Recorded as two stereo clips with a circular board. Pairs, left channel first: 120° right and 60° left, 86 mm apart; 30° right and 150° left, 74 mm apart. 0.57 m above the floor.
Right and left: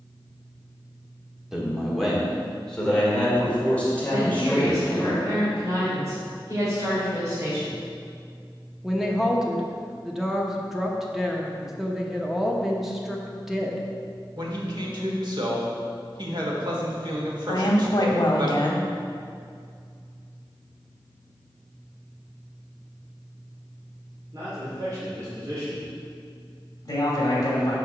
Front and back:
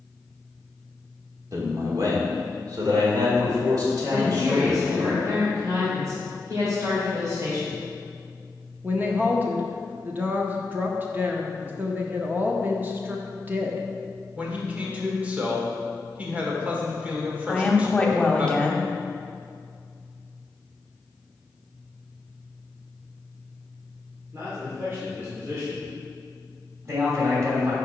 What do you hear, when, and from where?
1.5 s a man speaking: 145° left, 1.6 m; by 5.1 s 175° left, 3 m
4.1 s a woman speaking: 110° left, 2 m
8.8 s a woman speaking: 145° left, 0.8 m
14.4 s a man speaking: 80° left, 1.5 m
17.5 s a woman speaking: 105° right, 1.0 m
24.3 s a man speaking: 95° left, 2 m
26.9 s a man speaking: 165° right, 2.5 m